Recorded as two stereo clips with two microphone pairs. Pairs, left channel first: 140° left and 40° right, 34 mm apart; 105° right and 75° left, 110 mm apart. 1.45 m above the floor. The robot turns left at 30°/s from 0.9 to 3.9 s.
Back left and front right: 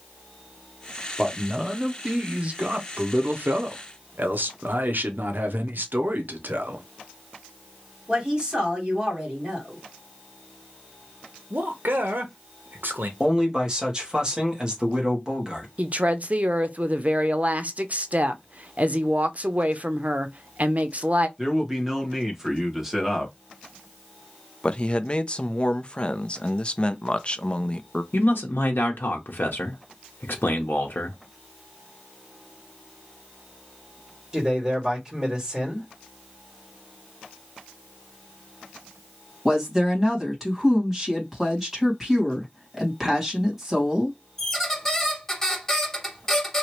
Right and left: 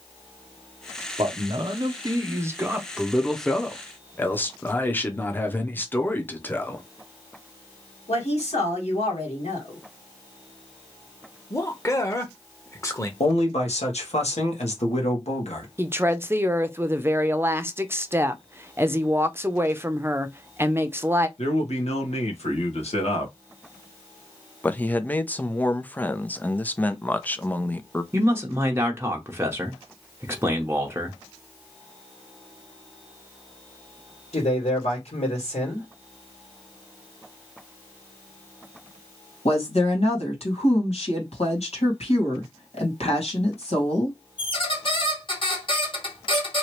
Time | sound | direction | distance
1.2 | a man speaking | 45° left | 0.7 m
8.1 | a woman speaking | 100° right | 2 m
11.5 | a man speaking | 45° right | 1.0 m
13.2 | a man speaking | 105° right | 1.4 m
15.8 | a woman speaking | straight ahead | 0.5 m
21.4 | a man speaking | 120° right | 1.3 m
24.6 | a man speaking | 170° right | 0.5 m
28.1 | a man speaking | 145° left | 0.8 m
34.3 | a man speaking | 110° right | 1.9 m
39.5 | a woman speaking | 125° right | 1.9 m
44.4 | a squeak | 140° right | 1.7 m